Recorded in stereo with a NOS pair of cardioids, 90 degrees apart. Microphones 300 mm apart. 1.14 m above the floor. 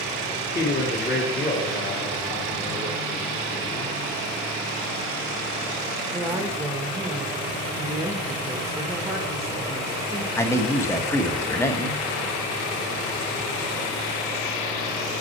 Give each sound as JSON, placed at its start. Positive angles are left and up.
{"t": 0.6, "sound": "a man speaking", "azimuth_deg": 30, "distance_m": 2.5}
{"t": 6.1, "sound": "a woman speaking", "azimuth_deg": -10, "distance_m": 1.0}
{"t": 10.4, "sound": "a man speaking", "azimuth_deg": 10, "distance_m": 0.9}